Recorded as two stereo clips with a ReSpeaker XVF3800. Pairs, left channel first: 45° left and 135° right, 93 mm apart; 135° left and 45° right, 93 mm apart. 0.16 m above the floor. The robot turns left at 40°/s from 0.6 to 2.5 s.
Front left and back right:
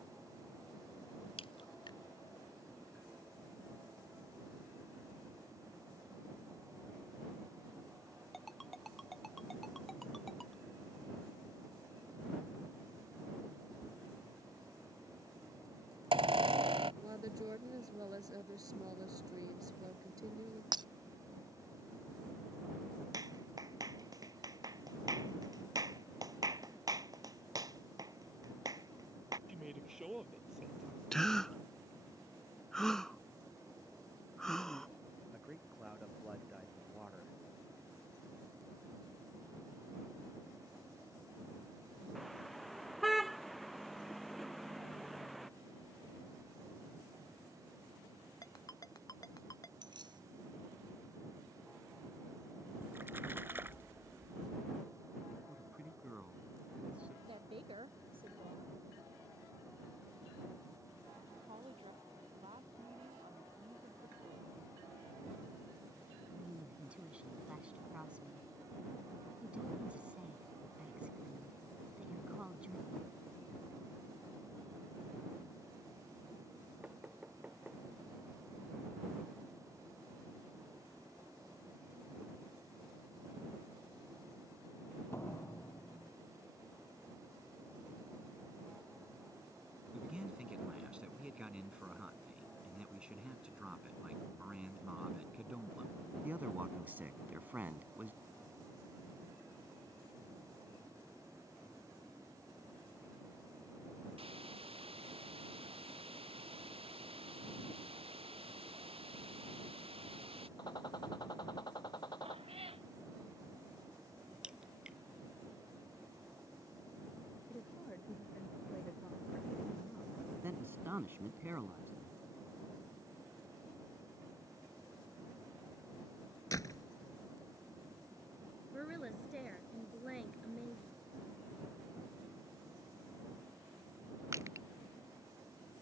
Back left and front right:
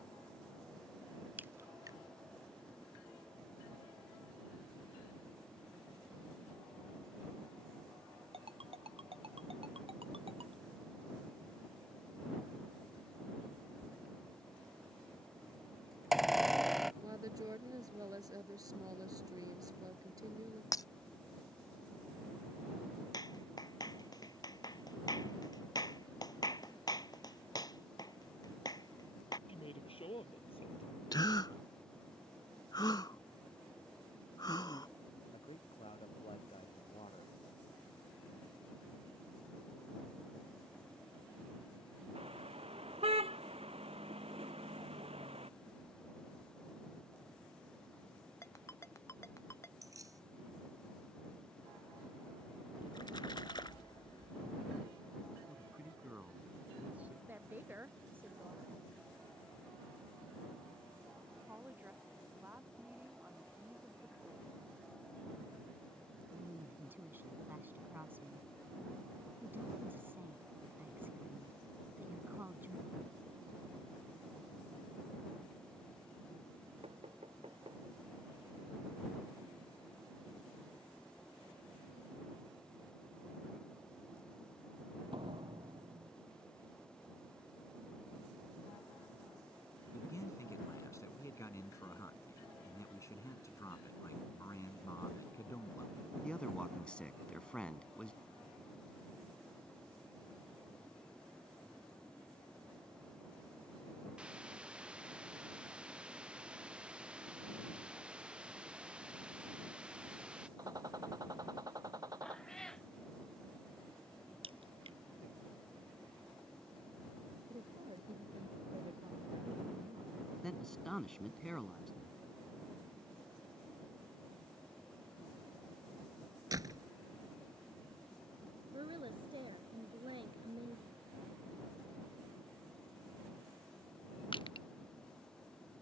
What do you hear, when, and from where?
1.4 s a crack: 25° left; by 2.0 s 5° left
8.3 s a ringtone: 45° right
13.8 s a squeak: 135° right
17.0 s a woman speaking: 90° right
20.7 s breaking glass: 175° right
23.1 s a clap: straight behind
29.5 s a woman speaking: 140° left
31.1 s a gasp: 130° left
35.3 s a man speaking: 140° left
42.1 s a car horn: 45° right
48.4 s a ringtone: 80° left
49.8 s keys jangling: 100° right
52.8 s a splash: 160° left
55.5 s a man speaking: 85° right
57.3 s a woman speaking: 115° right
61.5 s a woman speaking: 115° right
66.2 s a woman speaking: 75° right
76.8 s knocking: 60° right
85.1 s a door slam: 15° right
89.9 s a man speaking: 155° left
96.2 s a man speaking: 165° right
104.2 s a hiss: 125° right
110.6 s a gunshot: 5° left
112.2 s a cat meowing: 145° right
114.4 s a crack: 55° right
117.5 s a woman speaking: 25° right
120.4 s a man speaking: 145° right
126.5 s a door slam: straight ahead
128.7 s a woman speaking: 50° right
134.3 s crushing: 165° left